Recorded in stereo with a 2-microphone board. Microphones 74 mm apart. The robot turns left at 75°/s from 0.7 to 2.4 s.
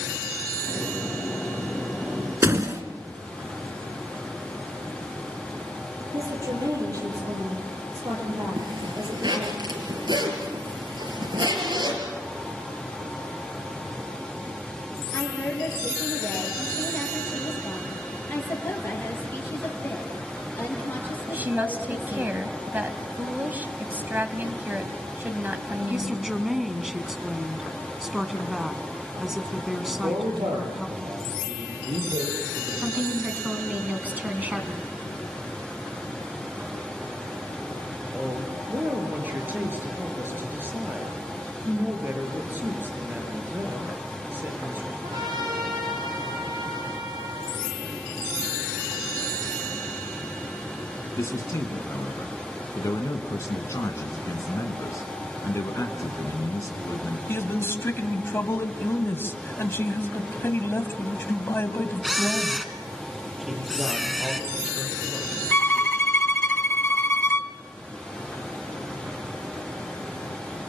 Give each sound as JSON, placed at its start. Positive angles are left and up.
{"t": 2.4, "sound": "a door slam", "side_deg": -40, "distance_m": 2.5}
{"t": 6.1, "sound": "a woman speaking", "side_deg": -50, "distance_m": 7.5}
{"t": 8.6, "sound": "a zipper", "side_deg": -75, "distance_m": 4.5}
{"t": 15.1, "sound": "a woman speaking", "side_deg": 25, "distance_m": 6.5}
{"t": 21.3, "sound": "a woman speaking", "side_deg": -25, "distance_m": 1.4}
{"t": 25.9, "sound": "a woman speaking", "side_deg": -5, "distance_m": 1.6}
{"t": 29.9, "sound": "a man speaking", "side_deg": -80, "distance_m": 6.5}
{"t": 32.8, "sound": "a woman speaking", "side_deg": -20, "distance_m": 2.5}
{"t": 38.1, "sound": "a woman speaking", "side_deg": -25, "distance_m": 4.5}
{"t": 45.0, "sound": "a trumpet", "side_deg": -80, "distance_m": 9.5}
{"t": 51.1, "sound": "a man speaking", "side_deg": 40, "distance_m": 2.0}
{"t": 57.3, "sound": "a man speaking", "side_deg": 35, "distance_m": 1.5}
{"t": 62.0, "sound": "a camera shutter", "side_deg": 0, "distance_m": 1.5}
{"t": 63.4, "sound": "a man speaking", "side_deg": -5, "distance_m": 6.0}
{"t": 65.5, "sound": "a violin", "side_deg": 30, "distance_m": 0.7}